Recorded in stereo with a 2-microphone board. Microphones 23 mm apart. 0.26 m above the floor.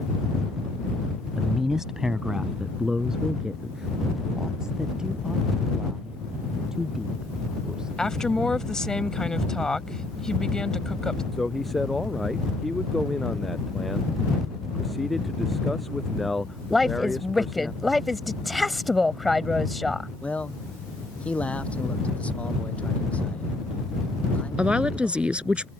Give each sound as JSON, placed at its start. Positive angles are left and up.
{"t": 1.4, "sound": "a woman speaking", "side_deg": -15}
{"t": 8.0, "sound": "a woman speaking", "side_deg": 30}
{"t": 11.3, "sound": "a man speaking", "side_deg": 10}
{"t": 16.7, "sound": "a woman speaking", "side_deg": 0}
{"t": 20.2, "sound": "a man speaking", "side_deg": 75}
{"t": 24.6, "sound": "a woman speaking", "side_deg": -55}